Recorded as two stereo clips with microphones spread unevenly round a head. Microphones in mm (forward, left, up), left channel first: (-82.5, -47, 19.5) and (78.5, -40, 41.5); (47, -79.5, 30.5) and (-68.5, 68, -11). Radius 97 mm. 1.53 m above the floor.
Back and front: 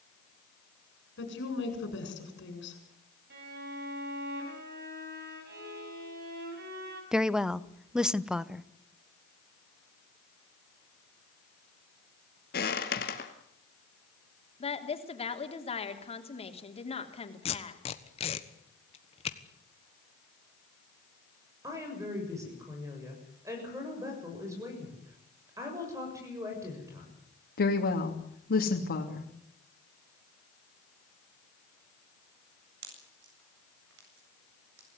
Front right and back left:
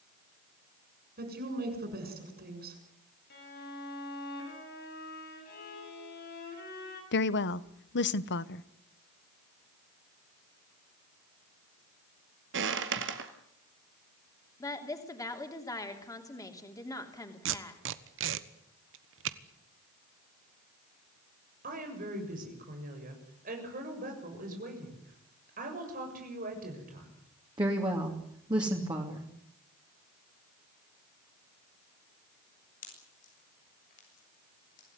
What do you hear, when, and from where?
1.2 s a woman speaking: 170° left, 7.5 m
3.3 s a violin: 15° right, 5.5 m
7.1 s a woman speaking: 85° right, 1.1 m
12.5 s footsteps: 145° left, 2.5 m
14.6 s a woman speaking: 125° right, 3 m
17.4 s tape being pulled: 125° left, 1.3 m
21.6 s a woman speaking: 80° left, 7 m
27.6 s a woman speaking: 160° right, 3 m
32.8 s a pop: straight ahead, 8 m